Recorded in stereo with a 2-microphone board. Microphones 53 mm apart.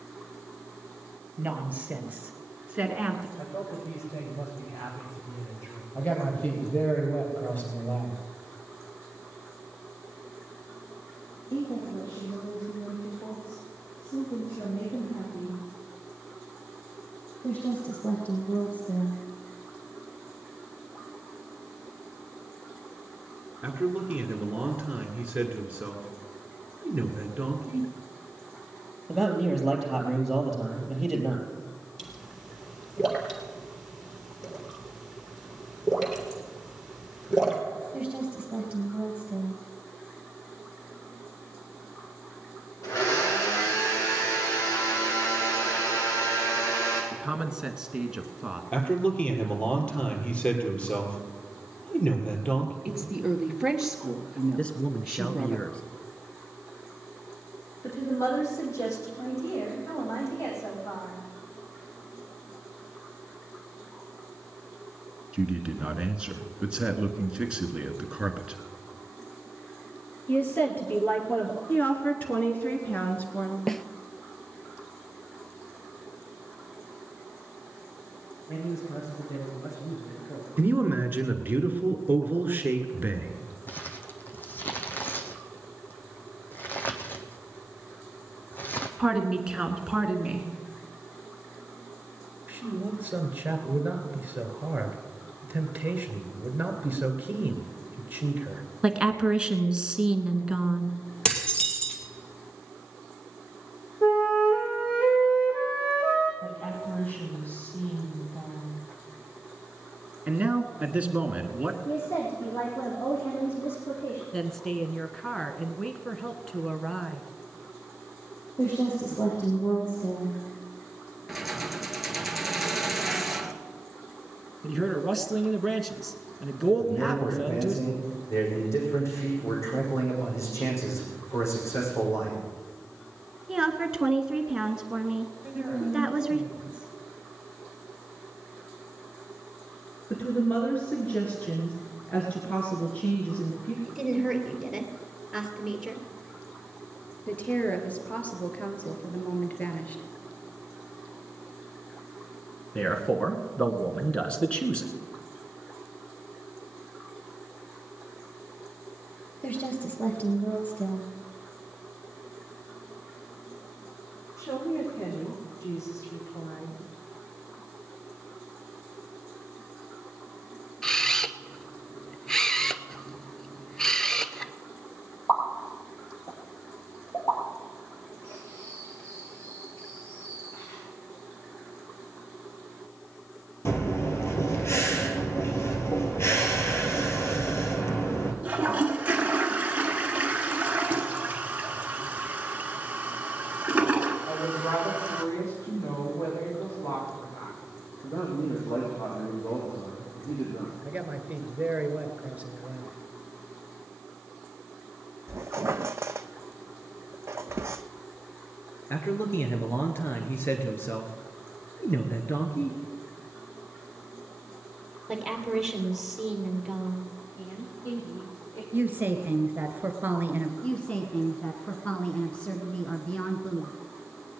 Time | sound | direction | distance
1.4 | a woman speaking | 25° right (ahead or behind) | 2.5 m
3.4 | a man speaking | 65° left (ahead or behind) | 6.5 m
6.0 | a man speaking | 35° left (ahead or behind) | 4 m
11.5 | a woman speaking | 80° left | 8.5 m
17.4 | a woman speaking | 35° left (ahead or behind) | 3.5 m
23.6 | a man speaking | 20° right (ahead or behind) | 1.7 m
29.1 | a man speaking | centre (ahead or behind) | 3 m
32.0 | a pop | centre (ahead or behind) | 3 m
37.9 | a woman speaking | 15° right (ahead or behind) | 2.5 m
42.8 | a blender | 80° left | 4 m
47.1 | a man speaking | 10° right (ahead or behind) | 1.3 m
48.7 | a man speaking | 25° left (ahead or behind) | 3 m
52.9 | a woman speaking | 10° right (ahead or behind) | 2 m
54.6 | a man speaking | 25° left (ahead or behind) | 1.2 m
57.8 | a woman speaking | 70° left (ahead or behind) | 6 m
59.2 | a woman speaking | 60° left (ahead or behind) | 7 m
65.3 | a man speaking | 15° right (ahead or behind) | 1.5 m
70.3 | a woman speaking | 40° left (ahead or behind) | 2.5 m
71.7 | a woman speaking | 35° left (ahead or behind) | 2 m
73.7 | a snare drum | 10° left (ahead or behind) | 0.6 m
78.5 | a man speaking | 80° left | 8 m
80.6 | a man speaking | 40° right (ahead or behind) | 1.3 m
83.7 | crumpling | 40° left (ahead or behind) | 1.2 m
89.0 | a woman speaking | 15° right (ahead or behind) | 1.7 m
92.5 | a man speaking | 30° right (ahead or behind) | 2 m
98.8 | a woman speaking | 15° right (ahead or behind) | 1.1 m
101.2 | dishes clattering | 20° left (ahead or behind) | 2.5 m
104.0 | a flute | 30° left (ahead or behind) | 4 m
106.4 | a woman speaking | 30° left (ahead or behind) | 4 m
110.3 | a man speaking | 25° right (ahead or behind) | 1.3 m
111.8 | a woman speaking | 55° left (ahead or behind) | 5 m
114.3 | a woman speaking | 10° left (ahead or behind) | 1.3 m
118.6 | a woman speaking | 70° left (ahead or behind) | 4.5 m
121.3 | keys jangling | 5° right (ahead or behind) | 1.5 m
124.6 | a man speaking | 5° left (ahead or behind) | 1.4 m
126.8 | a man speaking | 65° left (ahead or behind) | 6.5 m
133.5 | a woman speaking | 15° right (ahead or behind) | 1.3 m
135.4 | a woman speaking | 20° right (ahead or behind) | 3 m
140.1 | a woman speaking | 30° left (ahead or behind) | 2 m
143.8 | a woman speaking | 5° right (ahead or behind) | 3 m
147.3 | a woman speaking | 30° left (ahead or behind) | 2 m
152.8 | a man speaking | 25° left (ahead or behind) | 1.7 m
159.4 | a woman speaking | 35° left (ahead or behind) | 3 m
164.4 | a woman speaking | 75° left (ahead or behind) | 5.5 m
170.8 | a camera shutter | 10° left (ahead or behind) | 0.6 m
175.3 | a pop | 65° left (ahead or behind) | 3 m
178.2 | cutlery clinking | 75° left (ahead or behind) | 7 m
183.7 | breathing | 60° left (ahead or behind) | 2.0 m
188.4 | a toilet flushing | 30° right (ahead or behind) | 1.4 m
194.2 | a woman speaking | 75° left (ahead or behind) | 9.5 m
198.0 | a man speaking | 65° left (ahead or behind) | 5 m
200.8 | a man speaking | 25° right (ahead or behind) | 1.7 m
205.3 | a squeak | 55° right (ahead or behind) | 0.6 m
208.9 | a man speaking | 45° left (ahead or behind) | 2 m
215.1 | a woman speaking | centre (ahead or behind) | 3 m
217.3 | a woman speaking | 70° left (ahead or behind) | 5.5 m
218.7 | a woman speaking | 40° right (ahead or behind) | 1.5 m
220.6 | a woman speaking | 25° left (ahead or behind) | 1.4 m